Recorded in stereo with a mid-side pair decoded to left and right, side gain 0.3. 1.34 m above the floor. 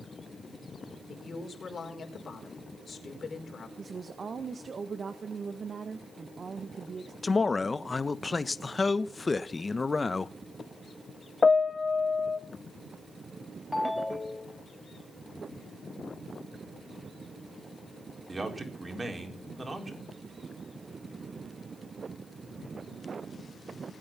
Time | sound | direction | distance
1.1 | a woman speaking | 60° left | 4.5 m
3.8 | a woman speaking | 55° right | 1.4 m
7.2 | a man speaking | 35° left | 1.0 m
11.4 | a piano | 45° left | 1.3 m
13.7 | a ringtone | 20° left | 1.6 m
18.3 | a man speaking | 35° right | 4 m